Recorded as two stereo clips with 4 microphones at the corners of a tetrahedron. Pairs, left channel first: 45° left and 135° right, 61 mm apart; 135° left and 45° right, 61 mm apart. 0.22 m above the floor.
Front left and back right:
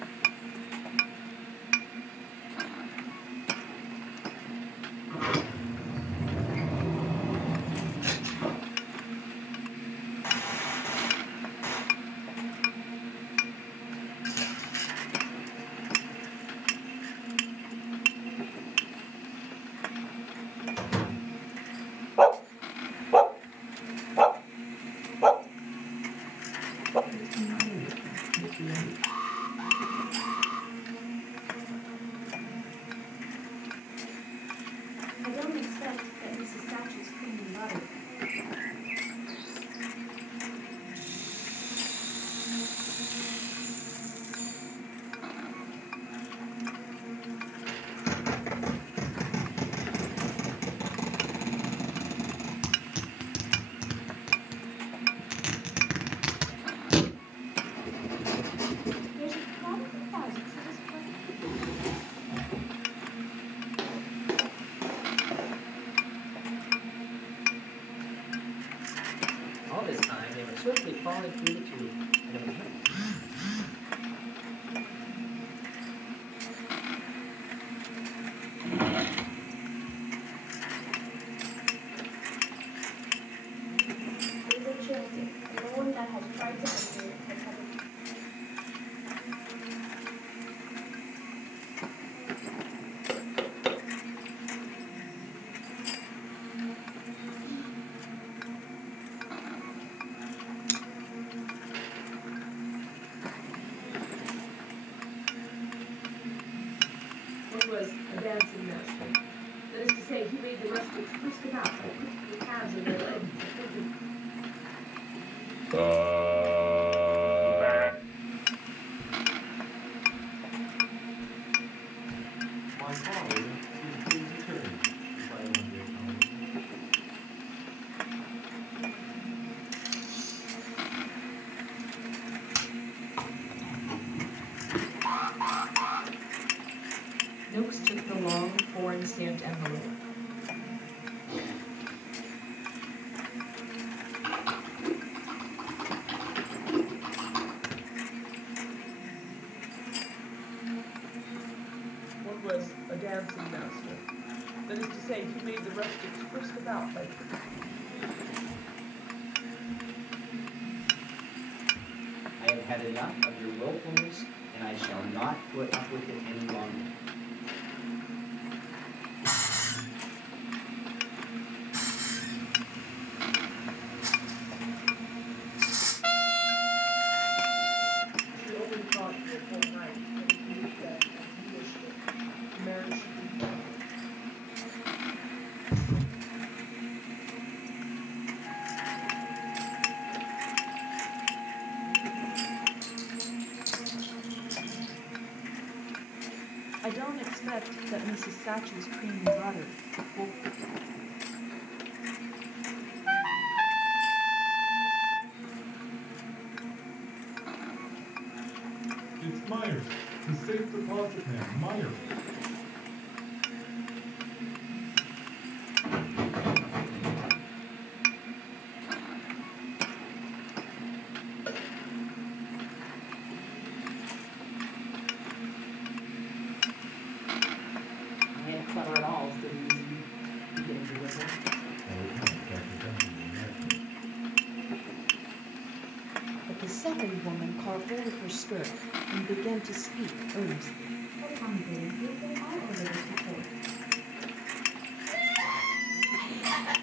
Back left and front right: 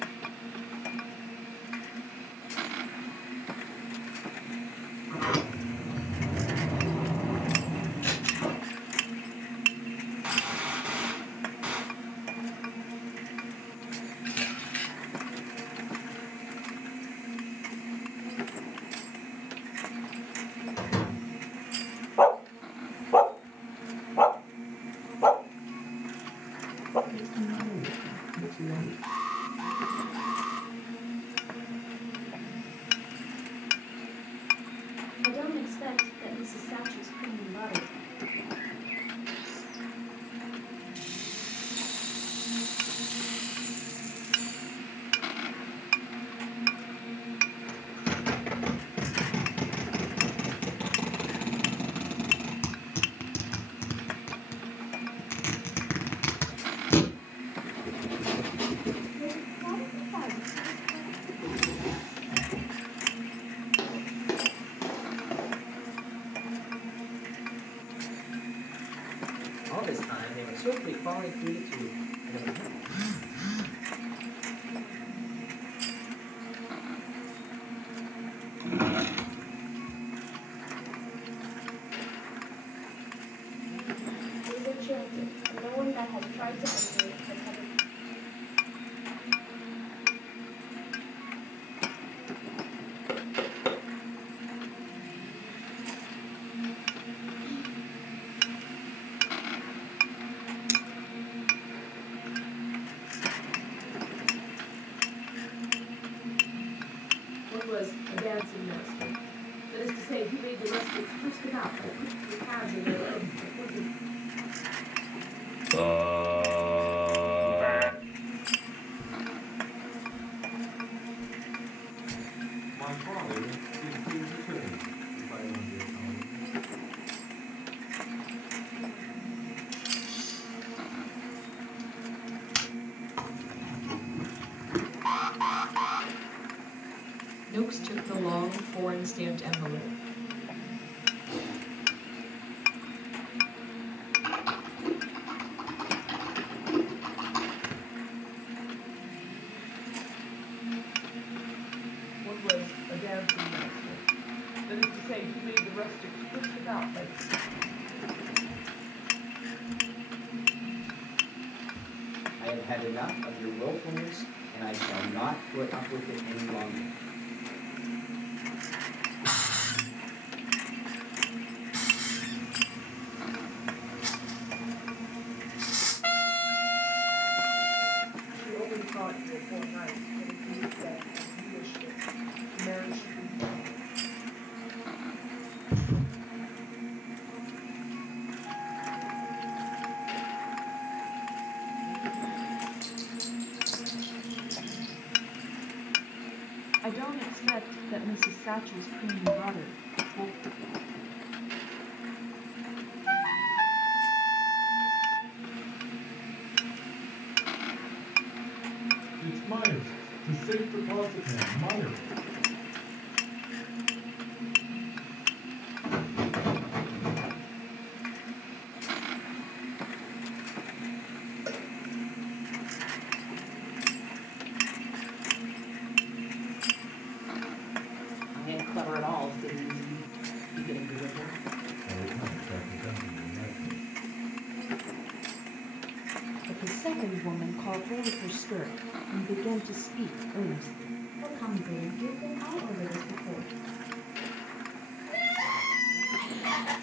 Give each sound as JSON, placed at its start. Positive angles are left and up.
{"t": 5.1, "sound": "a sliding door", "azimuth_deg": 125, "distance_m": 6.5}
{"t": 8.0, "sound": "scissors", "azimuth_deg": 180, "distance_m": 5.0}
{"t": 10.2, "sound": "a gunshot", "azimuth_deg": 20, "distance_m": 1.3}
{"t": 14.2, "sound": "a camera shutter", "azimuth_deg": 70, "distance_m": 1.4}
{"t": 20.8, "sound": "a door slam", "azimuth_deg": 130, "distance_m": 2.5}
{"t": 22.2, "sound": "a dog barking", "azimuth_deg": 130, "distance_m": 0.6}
{"t": 27.1, "sound": "a woman speaking", "azimuth_deg": 120, "distance_m": 4.0}
{"t": 29.0, "sound": "an alarm", "azimuth_deg": 45, "distance_m": 1.7}
{"t": 35.2, "sound": "a woman speaking", "azimuth_deg": 165, "distance_m": 5.0}
{"t": 38.2, "sound": "a bird", "azimuth_deg": 155, "distance_m": 0.8}
{"t": 41.0, "sound": "keys jangling", "azimuth_deg": -165, "distance_m": 1.1}
{"t": 47.7, "sound": "a zipper", "azimuth_deg": 75, "distance_m": 3.0}
{"t": 52.6, "sound": "tearing paper", "azimuth_deg": 160, "distance_m": 1.2}
{"t": 57.6, "sound": "breathing", "azimuth_deg": 75, "distance_m": 3.0}
{"t": 59.2, "sound": "a woman speaking", "azimuth_deg": 135, "distance_m": 2.0}
{"t": 61.3, "sound": "a drawer", "azimuth_deg": 115, "distance_m": 4.5}
{"t": 63.8, "sound": "footsteps", "azimuth_deg": 140, "distance_m": 1.5}
{"t": 69.7, "sound": "a man speaking", "azimuth_deg": 165, "distance_m": 3.0}
{"t": 72.7, "sound": "a phone buzzing", "azimuth_deg": 135, "distance_m": 3.0}
{"t": 78.6, "sound": "a drawer", "azimuth_deg": -85, "distance_m": 0.5}
{"t": 84.5, "sound": "a woman speaking", "azimuth_deg": 175, "distance_m": 7.5}
{"t": 86.7, "sound": "breaking glass", "azimuth_deg": 155, "distance_m": 7.5}
{"t": 93.1, "sound": "knocking", "azimuth_deg": 135, "distance_m": 1.4}
{"t": 97.4, "sound": "whispering", "azimuth_deg": 75, "distance_m": 3.5}
{"t": 100.7, "sound": "scissors", "azimuth_deg": -5, "distance_m": 0.9}
{"t": 107.5, "sound": "a woman speaking", "azimuth_deg": 180, "distance_m": 6.0}
{"t": 112.8, "sound": "a cough", "azimuth_deg": 0, "distance_m": 1.9}
{"t": 115.7, "sound": "a scream", "azimuth_deg": -140, "distance_m": 1.0}
{"t": 118.0, "sound": "a whoosh", "azimuth_deg": 65, "distance_m": 4.0}
{"t": 122.7, "sound": "a man speaking", "azimuth_deg": 165, "distance_m": 2.0}
{"t": 129.7, "sound": "tape being pulled", "azimuth_deg": -150, "distance_m": 1.7}
{"t": 133.2, "sound": "chewing", "azimuth_deg": -5, "distance_m": 0.8}
{"t": 135.1, "sound": "an alarm", "azimuth_deg": -130, "distance_m": 2.5}
{"t": 137.5, "sound": "a woman speaking", "azimuth_deg": 25, "distance_m": 2.5}
{"t": 141.3, "sound": "typing on a keyboard", "azimuth_deg": 165, "distance_m": 7.0}
{"t": 147.6, "sound": "snoring", "azimuth_deg": -60, "distance_m": 1.2}
{"t": 152.2, "sound": "a woman speaking", "azimuth_deg": 125, "distance_m": 1.1}
{"t": 157.5, "sound": "a whoosh", "azimuth_deg": 180, "distance_m": 1.9}
{"t": 162.4, "sound": "a man speaking", "azimuth_deg": 150, "distance_m": 5.0}
{"t": 169.2, "sound": "a hiss", "azimuth_deg": 75, "distance_m": 1.4}
{"t": 171.7, "sound": "a hiss", "azimuth_deg": -170, "distance_m": 2.5}
{"t": 176.0, "sound": "a trumpet", "azimuth_deg": 100, "distance_m": 0.6}
{"t": 178.3, "sound": "a woman speaking", "azimuth_deg": 85, "distance_m": 4.5}
{"t": 183.4, "sound": "a gunshot", "azimuth_deg": 115, "distance_m": 2.0}
{"t": 185.7, "sound": "a thud", "azimuth_deg": 5, "distance_m": 0.7}
{"t": 188.4, "sound": "a flute", "azimuth_deg": 110, "distance_m": 2.0}
{"t": 192.8, "sound": "a clink", "azimuth_deg": 175, "distance_m": 6.5}
{"t": 196.8, "sound": "a woman speaking", "azimuth_deg": 160, "distance_m": 1.4}
{"t": 199.3, "sound": "dishes clattering", "azimuth_deg": 20, "distance_m": 0.6}
{"t": 203.1, "sound": "a trumpet", "azimuth_deg": 150, "distance_m": 0.8}
{"t": 209.2, "sound": "a man speaking", "azimuth_deg": 135, "distance_m": 5.0}
{"t": 215.8, "sound": "a rattle", "azimuth_deg": 160, "distance_m": 4.5}
{"t": 221.5, "sound": "a cowbell", "azimuth_deg": -15, "distance_m": 0.9}
{"t": 228.3, "sound": "a woman speaking", "azimuth_deg": 85, "distance_m": 4.0}
{"t": 231.9, "sound": "a man speaking", "azimuth_deg": 170, "distance_m": 7.5}
{"t": 236.5, "sound": "a woman speaking", "azimuth_deg": 150, "distance_m": 1.3}
{"t": 241.2, "sound": "a woman speaking", "azimuth_deg": -150, "distance_m": 2.0}
{"t": 245.1, "sound": "crying", "azimuth_deg": 160, "distance_m": 6.0}